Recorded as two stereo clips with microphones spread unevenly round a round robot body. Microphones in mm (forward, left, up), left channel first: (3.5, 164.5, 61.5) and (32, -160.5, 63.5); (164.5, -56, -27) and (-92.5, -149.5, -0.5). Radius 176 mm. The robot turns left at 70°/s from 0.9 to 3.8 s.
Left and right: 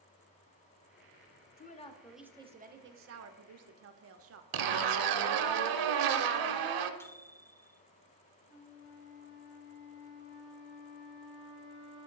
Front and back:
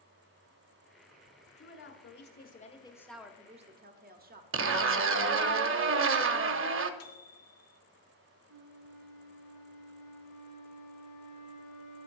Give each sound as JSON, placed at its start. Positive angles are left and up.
{"t": 1.6, "sound": "a woman speaking", "azimuth_deg": 45, "distance_m": 0.9}
{"t": 4.5, "sound": "a zipper", "azimuth_deg": -115, "distance_m": 0.7}
{"t": 7.0, "sound": "a microwave", "azimuth_deg": 15, "distance_m": 0.8}
{"t": 8.5, "sound": "a flute", "azimuth_deg": 105, "distance_m": 2.5}